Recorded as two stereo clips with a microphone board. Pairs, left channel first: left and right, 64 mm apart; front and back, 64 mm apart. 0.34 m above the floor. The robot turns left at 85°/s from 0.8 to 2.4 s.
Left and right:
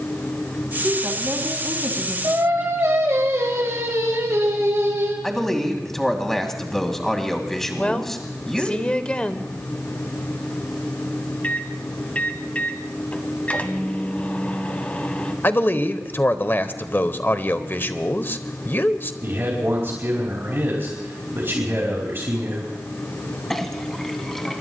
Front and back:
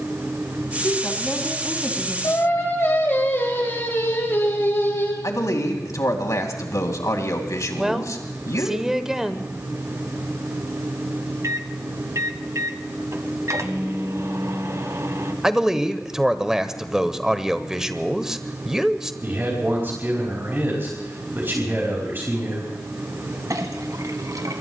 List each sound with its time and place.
0.8 s a woman speaking: 25° right, 2.5 m; by 2.9 s 155° right, 2.5 m
2.2 s singing: 35° right, 4 m; by 5.1 s 50° right, 4 m
5.2 s a man speaking: 5° left, 2.5 m
7.8 s a woman speaking: 115° left, 1.0 m
11.4 s a microwave: 155° left, 1.6 m
15.4 s a man speaking: 105° left, 1.0 m
19.2 s a man speaking: 135° right, 3 m
23.5 s a clink: 175° left, 1.6 m